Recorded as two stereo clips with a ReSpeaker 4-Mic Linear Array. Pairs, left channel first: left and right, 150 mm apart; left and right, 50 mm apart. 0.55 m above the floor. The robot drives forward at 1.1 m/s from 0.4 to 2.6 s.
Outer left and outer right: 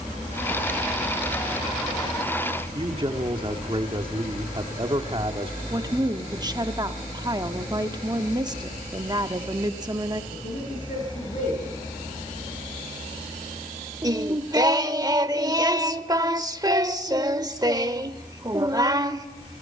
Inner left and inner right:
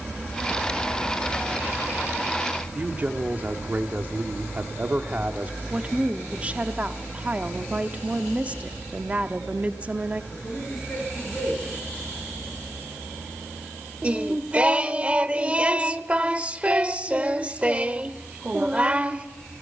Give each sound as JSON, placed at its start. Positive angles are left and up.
{"t": 2.8, "sound": "a man speaking", "side_deg": -35, "distance_m": 1.4}
{"t": 5.7, "sound": "a woman speaking", "side_deg": -25, "distance_m": 1.0}
{"t": 10.3, "sound": "a man speaking", "side_deg": 60, "distance_m": 7.0}
{"t": 14.0, "sound": "singing", "side_deg": -25, "distance_m": 0.8}